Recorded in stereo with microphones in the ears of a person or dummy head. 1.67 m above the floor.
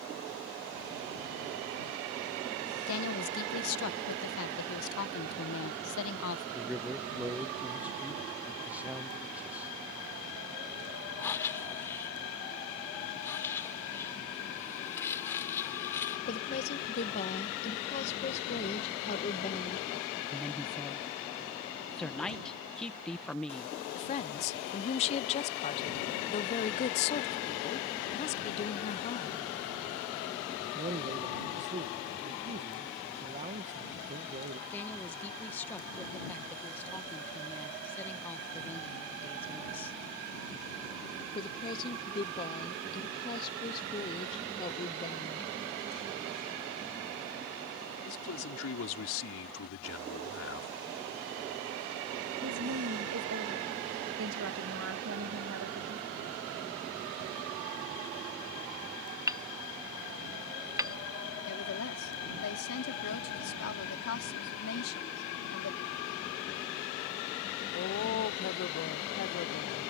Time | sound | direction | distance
2.9 | a woman speaking | 80° left | ?
6.5 | a man speaking | 10° right (ahead or behind) | ?
11.2 | breathing | 20° left (ahead or behind) | ?
16.3 | a woman speaking | 40° left (ahead or behind) | ?
20.3 | a woman speaking | 10° left (ahead or behind) | ?
23.9 | a woman speaking | 35° left (ahead or behind) | ?
30.8 | a man speaking | 30° right (ahead or behind) | ?
34.7 | a woman speaking | 10° left (ahead or behind) | ?
41.4 | a woman speaking | 25° left (ahead or behind) | ?
48.0 | a man speaking | 80° left | ?
52.4 | a woman speaking | 70° right (ahead or behind) | ?
59.3 | hammering | 15° right (ahead or behind) | ?
61.5 | a woman speaking | 85° left | ?
67.7 | a woman speaking | 50° left (ahead or behind) | ?